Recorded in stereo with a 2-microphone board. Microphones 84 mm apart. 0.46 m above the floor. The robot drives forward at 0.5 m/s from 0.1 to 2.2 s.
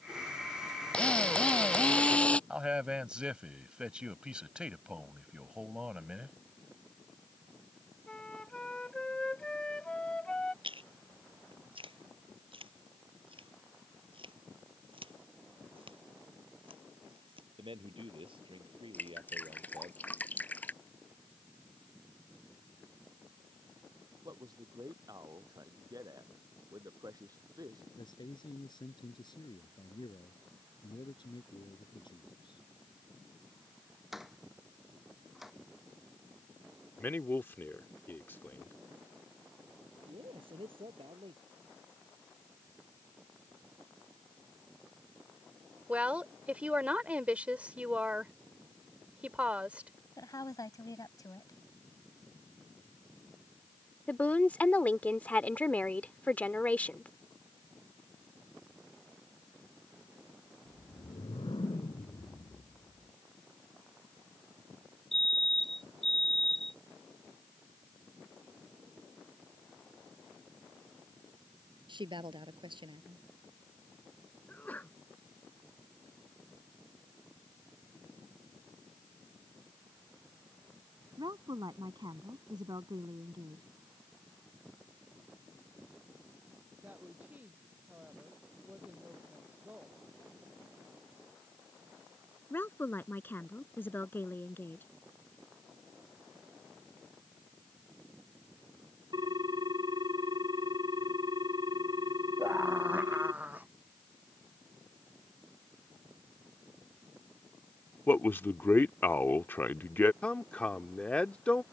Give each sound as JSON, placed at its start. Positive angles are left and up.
{"t": 0.9, "sound": "a drill", "side_deg": 10}
{"t": 2.5, "sound": "a man speaking", "side_deg": -10}
{"t": 8.1, "sound": "a flute", "side_deg": 10}
{"t": 10.6, "sound": "chewing", "side_deg": -85}
{"t": 17.6, "sound": "a man speaking", "side_deg": -80}
{"t": 18.9, "sound": "dripping", "side_deg": 20}
{"t": 24.2, "sound": "a man speaking", "side_deg": -45}
{"t": 28.0, "sound": "a man speaking", "side_deg": 60}
{"t": 34.1, "sound": "a door slam", "side_deg": -5}
{"t": 37.0, "sound": "a man speaking", "side_deg": 25}
{"t": 40.0, "sound": "a man speaking", "side_deg": -85}
{"t": 45.9, "sound": "a woman speaking", "side_deg": -15}
{"t": 50.2, "sound": "a woman speaking", "side_deg": 45}
{"t": 54.1, "sound": "a woman speaking", "side_deg": 15}
{"t": 60.6, "sound": "a whoosh", "side_deg": 75}
{"t": 65.1, "sound": "a fire alarm", "side_deg": -75}
{"t": 71.9, "sound": "a woman speaking", "side_deg": -65}
{"t": 74.5, "sound": "a sneeze", "side_deg": 20}
{"t": 81.2, "sound": "a woman speaking", "side_deg": -55}
{"t": 86.8, "sound": "a woman speaking", "side_deg": -20}
{"t": 92.5, "sound": "a woman speaking", "side_deg": 25}
{"t": 99.1, "sound": "a ringtone", "side_deg": -60}
{"t": 102.4, "sound": "a scream", "side_deg": -20}
{"t": 108.1, "sound": "a man speaking", "side_deg": 25}
{"t": 110.2, "sound": "a man speaking", "side_deg": 15}